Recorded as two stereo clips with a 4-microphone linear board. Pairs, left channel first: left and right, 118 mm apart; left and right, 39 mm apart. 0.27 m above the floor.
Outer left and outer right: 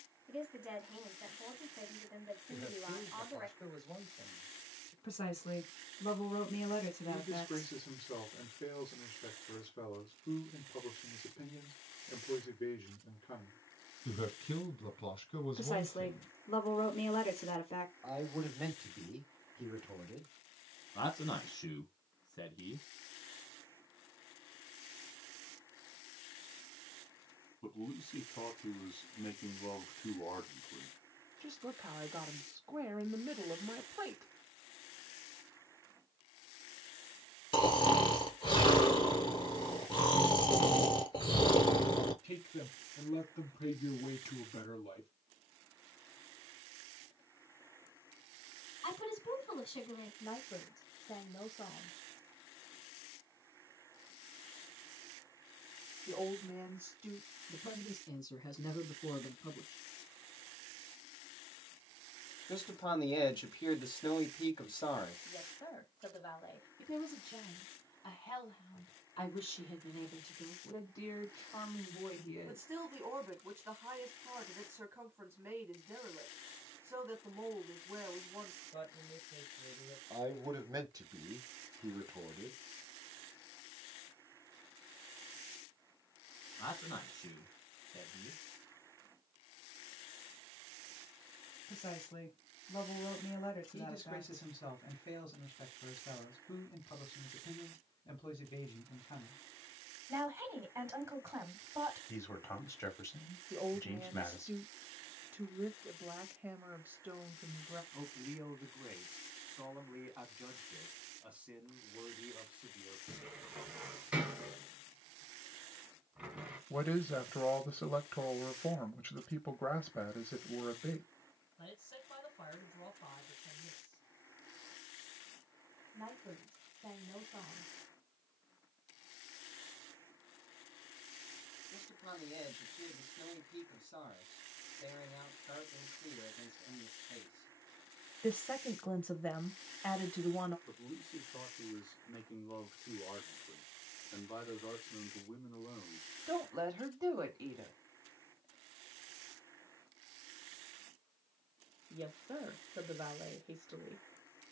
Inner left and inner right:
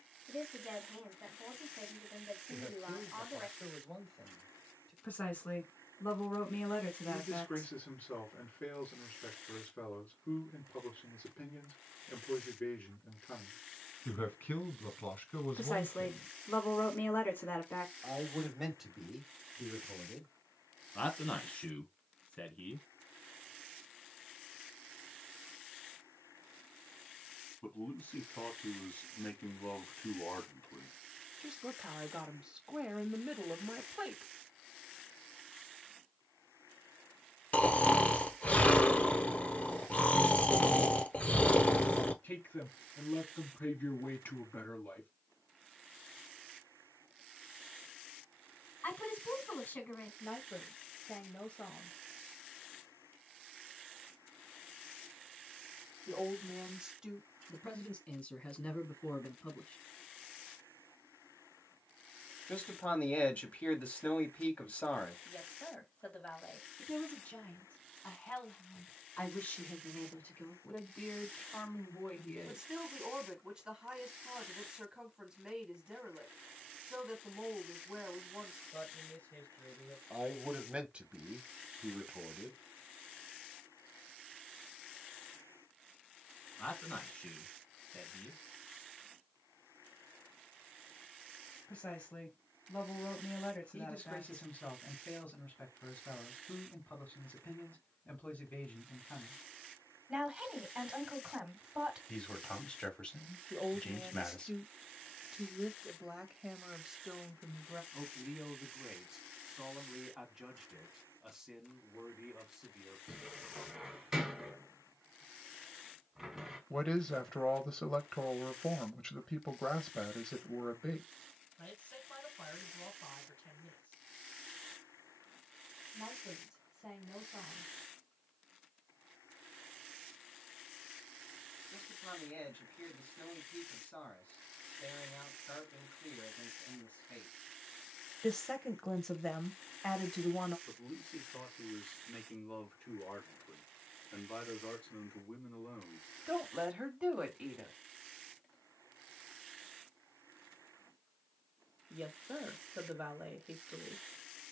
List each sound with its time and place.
0.3 s a woman speaking: 10° right (ahead or behind), 1.9 m
2.5 s a man speaking: 5° left (ahead or behind), 1.5 m
5.0 s a woman speaking: 55° left (ahead or behind), 3 m
7.1 s a man speaking: 45° left (ahead or behind), 2.5 m
14.1 s a man speaking: 55° left (ahead or behind), 3 m
15.6 s a woman speaking: 60° left (ahead or behind), 1.9 m
18.0 s a man speaking: 10° right (ahead or behind), 1.3 m
20.9 s a man speaking: 35° left (ahead or behind), 2.0 m
27.6 s a man speaking: 50° left (ahead or behind), 1.7 m
31.4 s a woman speaking: 25° right (ahead or behind), 1.0 m
37.5 s snoring: 45° left (ahead or behind), 1.1 m
42.2 s a man speaking: 65° left (ahead or behind), 2.5 m
48.8 s a woman speaking: 55° left (ahead or behind), 3 m
50.2 s a woman speaking: 35° left (ahead or behind), 1.0 m
56.1 s a woman speaking: 20° right (ahead or behind), 1.2 m
57.5 s a man speaking: 35° left (ahead or behind), 1.6 m
62.5 s a man speaking: 40° left (ahead or behind), 1.4 m
65.2 s a woman speaking: 35° left (ahead or behind), 1.9 m
66.8 s a woman speaking: 40° left (ahead or behind), 3 m
69.2 s a woman speaking: 50° left (ahead or behind), 3 m
70.6 s a woman speaking: 40° left (ahead or behind), 1.7 m
72.5 s a woman speaking: 20° right (ahead or behind), 2.5 m
78.7 s a man speaking: 50° left (ahead or behind), 3 m
80.1 s a man speaking: 30° right (ahead or behind), 1.3 m
86.6 s a man speaking: 35° left (ahead or behind), 3 m
91.7 s a woman speaking: 35° left (ahead or behind), 2.0 m
93.7 s a man speaking: 50° left (ahead or behind), 3 m
100.1 s a woman speaking: 25° right (ahead or behind), 1.7 m
102.1 s a man speaking: 25° left (ahead or behind), 1.7 m
103.5 s a woman speaking: 15° right (ahead or behind), 0.9 m
107.9 s a man speaking: 10° right (ahead or behind), 1.9 m
113.1 s a cupboard door: 10° right (ahead or behind), 1.5 m
116.7 s a man speaking: 15° left (ahead or behind), 1.1 m
121.6 s a man speaking: 45° left (ahead or behind), 3.5 m
125.9 s a woman speaking: 15° right (ahead or behind), 2 m
131.7 s a man speaking: 50° left (ahead or behind), 3 m
138.2 s a woman speaking: 15° left (ahead or behind), 0.9 m
140.7 s a man speaking: 35° left (ahead or behind), 2.5 m
146.3 s a woman speaking: 35° right (ahead or behind), 1.3 m
151.9 s a woman speaking: 35° right (ahead or behind), 1.1 m